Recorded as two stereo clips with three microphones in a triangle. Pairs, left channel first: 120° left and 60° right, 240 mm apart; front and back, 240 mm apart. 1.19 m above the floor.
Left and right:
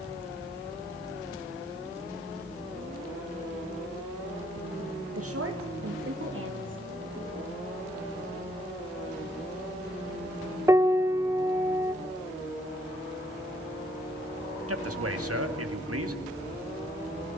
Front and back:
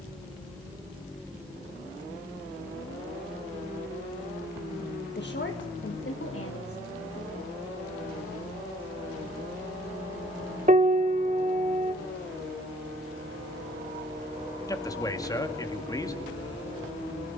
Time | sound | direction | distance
5.2 | a woman speaking | 45° right | 1.7 m
10.7 | a piano | 135° right | 1.2 m
14.7 | a man speaking | 75° right | 2.5 m